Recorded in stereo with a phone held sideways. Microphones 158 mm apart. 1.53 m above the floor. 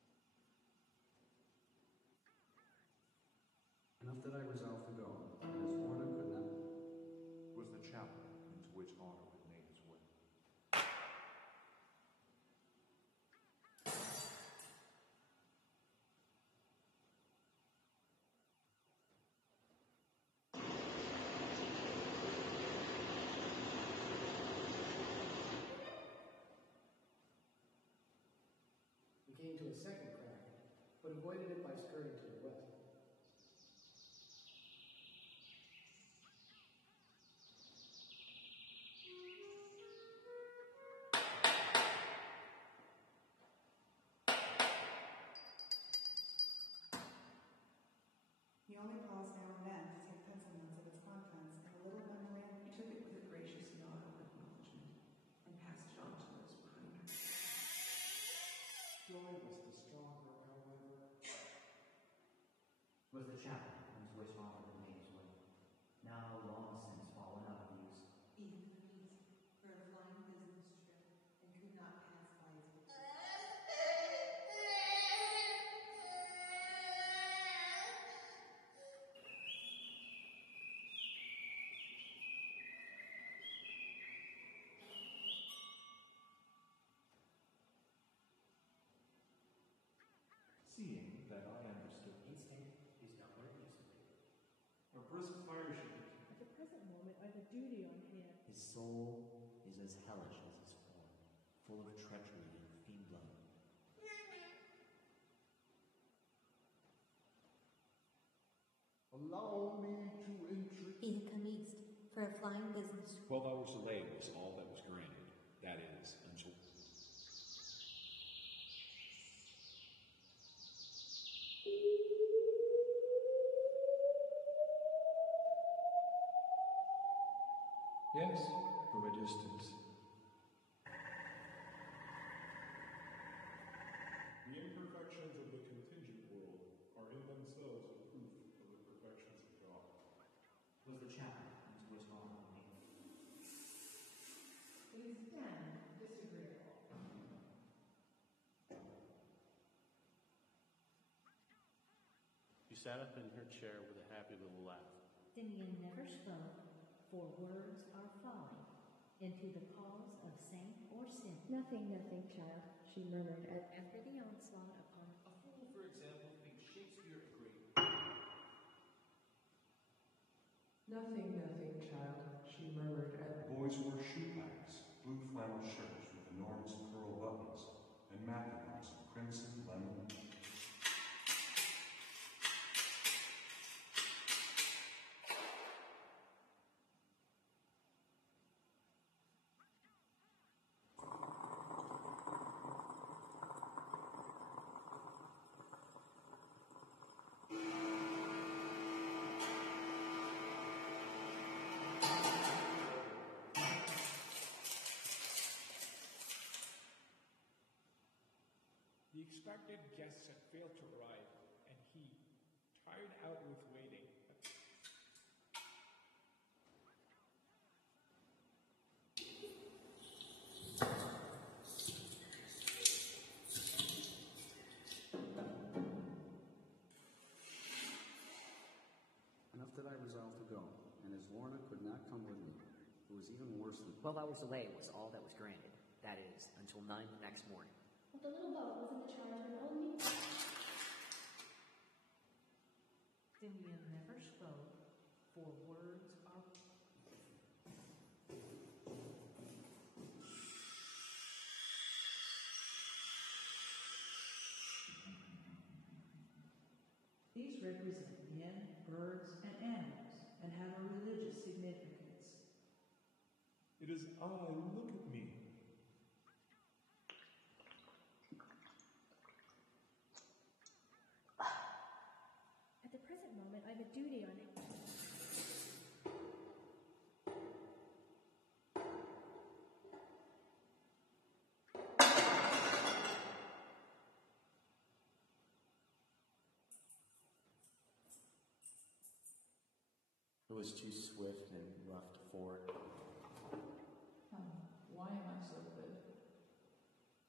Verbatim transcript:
Enough that I resolved to go, and as Orna could not... was the chapel into which Orna would make his way. We came to a second crack, but avoided it by skirting to the west. He only paused now and then to take pencil notes of its contents, and a little memorandum. He took it with a gracious nod of acknowledgement and passed it on to those behind her. Joy was the stronger, however. Was the chapel into which Arthur had made his way, now long since fallen out of use. Even the beast for a flying business trip and could not pass by its Seeing that I understood. Instinct is not what it used to be. A brisk fire should be. At the present moment, I have a duty on hand. His soul is as hellish as his form, full of treachery and fiend blood. Allow me to entreat. He had come east for a flying business. Twelve hours delay was all that was granted. That is, until. Yes, from a distance. The imperfections of the contingent world are in themselves a proof of the perfections of God. Was the chapel into which Arthur came. It is then disagreeable. She sat up in her chair with a happy little laugh. Simeon never spoke. For words are folly, into the cause of saint or sin. Nothing, nothing, child, she murmured after the onslaught upon a fool, for example, thinks Shakespeare a great. Nothing, nothing, child, she murmured at. Boys wore shoepacks, blue flannel shirts with enormous pearl buttons, and macarons of crimson lemon. The expected guests had failed to arrive, and he, tired out with waiting, enough that I resolved to go, and as Lorna could not come with me, it was even worse than... Twelve hours delay was all that was granted, that is, until nine the next morning. But the little boat was in the charge of an old negro. Simeon never spoke, for words are... These represent men, birds, and animals, and have a religious significance. It is I, look at me. At the present moment, I have a duty on it. It was too swift and rough to ford. Oh, why am I so good?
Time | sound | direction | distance
4.0 | a man speaking | centre (ahead or behind) | 3 m
5.4 | a guitar | 70° left (ahead or behind) | 4.5 m
7.5 | a man speaking | 15° right (ahead or behind) | 1.2 m
10.7 | a clap | 40° right (ahead or behind) | 0.6 m
13.8 | breaking glass | 60° left (ahead or behind) | 2 m
20.5 | boiling | 20° left (ahead or behind) | 2 m
25.7 | a giggle | 65° right (ahead or behind) | 3 m
29.3 | a man speaking | 20° left (ahead or behind) | 2.5 m
33.2 | a bird | 55° right (ahead or behind) | 1.5 m
39.0 | a flute | 20° right (ahead or behind) | 1.2 m
41.1 | hammering | 30° left (ahead or behind) | 0.9 m
45.4 | a bell | 20° left (ahead or behind) | 0.6 m
48.7 | a woman speaking | 55° right (ahead or behind) | 2 m
52.6 | a woman speaking | 5° right (ahead or behind) | 4 m
57.1 | a squeak | 25° left (ahead or behind) | 1.1 m
59.1 | a woman speaking | 60° left (ahead or behind) | 1.8 m
61.2 | tearing paper | 80° left | 3 m
63.1 | a man speaking | 30° left (ahead or behind) | 2.5 m
68.4 | a woman speaking | 80° left | 5 m
72.9 | a baby crying | 75° right (ahead or behind) | 1.4 m
79.2 | a bird | 15° left (ahead or behind) | 1.9 m
85.5 | a clink | 15° left (ahead or behind) | 3 m
90.7 | a man speaking | 40° left (ahead or behind) | 1.0 m
92.2 | a man speaking | 55° right (ahead or behind) | 1.9 m
94.9 | a man speaking | 70° right (ahead or behind) | 2.0 m
96.3 | a woman speaking | 65° left (ahead or behind) | 0.6 m
98.5 | a man speaking | 50° left (ahead or behind) | 1.0 m
104.0 | a child speaking | 40° left (ahead or behind) | 1.2 m
109.1 | a man speaking | 15° left (ahead or behind) | 1.0 m
111.0 | a woman speaking | 30° left (ahead or behind) | 0.9 m
113.3 | a man speaking | 55° right (ahead or behind) | 0.7 m
116.6 | a bird | 70° left (ahead or behind) | 2.5 m
121.7 | an explosion | 75° left (ahead or behind) | 3 m
128.1 | a man speaking | centre (ahead or behind) | 1.5 m
130.9 | a bird | 15° left (ahead or behind) | 0.9 m
134.4 | a man speaking | 75° right (ahead or behind) | 1.7 m
140.8 | a man speaking | 85° left | 4.5 m
142.7 | a running tap | 20° right (ahead or behind) | 3.5 m
144.9 | a woman speaking | 30° right (ahead or behind) | 3 m
146.9 | an explosion | 5° left (ahead or behind) | 2 m
148.7 | knocking | 60° right (ahead or behind) | 1.4 m
152.7 | a man speaking | 10° left (ahead or behind) | 0.6 m
155.3 | a woman speaking | 55° left (ahead or behind) | 0.8 m
161.5 | a woman speaking | 65° right (ahead or behind) | 0.5 m
163.7 | a woman speaking | 70° left (ahead or behind) | 0.7 m
165.2 | a man speaking | 15° right (ahead or behind) | 1.7 m
167.8 | a piano | 15° right (ahead or behind) | 0.7 m
170.9 | a woman speaking | centre (ahead or behind) | 3 m
173.4 | a man speaking | 5° right (ahead or behind) | 2.5 m
180.1 | a camera shutter | 5° left (ahead or behind) | 2.0 m
185.2 | a splash | 70° left (ahead or behind) | 1.2 m
191.0 | boiling | 40° left (ahead or behind) | 0.6 m
197.5 | a blender | 50° left (ahead or behind) | 3.5 m
203.9 | crumpling | 45° right (ahead or behind) | 1.6 m
209.1 | a man speaking | 55° left (ahead or behind) | 0.9 m
214.4 | a splash | 10° left (ahead or behind) | 1.5 m
219.2 | crushing | 25° left (ahead or behind) | 1.2 m
225.1 | tapping | 10° right (ahead or behind) | 1.5 m
226.9 | chopping | 65° right (ahead or behind) | 3.5 m
229.5 | a man speaking | 25° right (ahead or behind) | 0.9 m
234.0 | a man speaking | 15° right (ahead or behind) | 0.5 m
238.1 | a woman speaking | 45° right (ahead or behind) | 3 m
240.0 | crumpling | 25° left (ahead or behind) | 1.3 m
243.4 | a woman speaking | 10° right (ahead or behind) | 1.2 m
246.5 | footsteps | 10° left (ahead or behind) | 3.5 m
250.2 | cutlery clinking | 30° right (ahead or behind) | 5 m
254.9 | laughter | 20° left (ahead or behind) | 2.5 m
257.4 | a woman speaking | 65° right (ahead or behind) | 1.2 m
263.8 | a man speaking | 55° left (ahead or behind) | 1.1 m
267.1 | a gasp | 20° right (ahead or behind) | 0.7 m
272.8 | a woman speaking | 70° left (ahead or behind) | 0.5 m
274.6 | writing | 45° right (ahead or behind) | 2.5 m
276.1 | dishes clattering | 60° left (ahead or behind) | 2 m
282.0 | breaking glass | 15° right (ahead or behind) | 1.5 m
286.7 | keys jangling | 35° left (ahead or behind) | 4.5 m
290.5 | a man speaking | 35° right (ahead or behind) | 0.7 m
292.7 | breathing | centre (ahead or behind) | 1.1 m
294.3 | a woman speaking | centre (ahead or behind) | 2.0 m